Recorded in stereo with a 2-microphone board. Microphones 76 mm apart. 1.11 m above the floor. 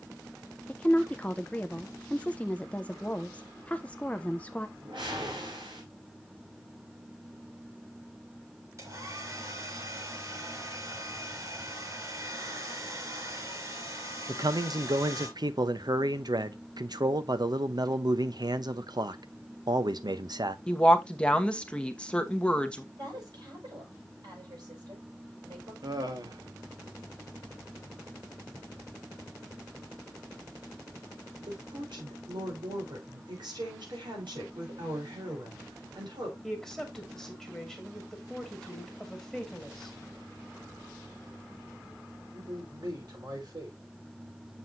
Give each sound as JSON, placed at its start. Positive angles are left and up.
{"t": 0.7, "sound": "a woman speaking", "side_deg": 15, "distance_m": 0.5}
{"t": 4.8, "sound": "a whoosh", "side_deg": -75, "distance_m": 3.0}
{"t": 8.8, "sound": "a hair dryer", "side_deg": -45, "distance_m": 3.5}
{"t": 14.3, "sound": "a man speaking", "side_deg": -60, "distance_m": 0.7}
{"t": 20.7, "sound": "a woman speaking", "side_deg": 15, "distance_m": 1.1}
{"t": 22.9, "sound": "a woman speaking", "side_deg": -65, "distance_m": 7.0}
{"t": 25.8, "sound": "laughter", "side_deg": -60, "distance_m": 1.5}
{"t": 31.5, "sound": "a woman speaking", "side_deg": -75, "distance_m": 4.0}
{"t": 36.4, "sound": "a woman speaking", "side_deg": 0, "distance_m": 1.7}
{"t": 42.3, "sound": "a man speaking", "side_deg": -60, "distance_m": 4.0}